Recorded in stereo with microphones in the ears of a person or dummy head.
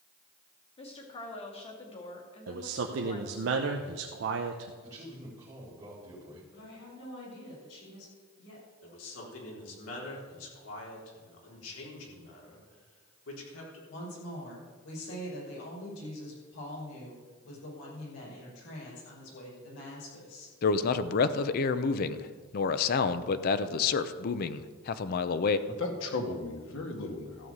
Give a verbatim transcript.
Mister Carlyle shut the door and There then was looked at the something in his lights. manner, his quiet. The children call about the But I appointment. have no idea that she has yet. There was something in his manner, his quiet and unchanging manner, which kept. Once more, we say that the only Jesus Paul knew was the one he met in a trance on his way to Damascus. There was not a breath of air moving, nor a sound but that of the surf booming half a mile away. But that troubled me very little now.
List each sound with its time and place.
0.8 s a woman speaking: 35° left (ahead or behind), 2.5 m
2.5 s a man speaking: 75° right (ahead or behind), 0.8 m
4.8 s a man speaking: 25° right (ahead or behind), 4 m
6.5 s a woman speaking: 75° left (ahead or behind), 7 m
8.8 s a man speaking: 85° left, 4 m
13.9 s a woman speaking: 70° left (ahead or behind), 6 m
20.6 s a man speaking: 55° left (ahead or behind), 0.8 m
25.7 s a man speaking: 80° left, 2 m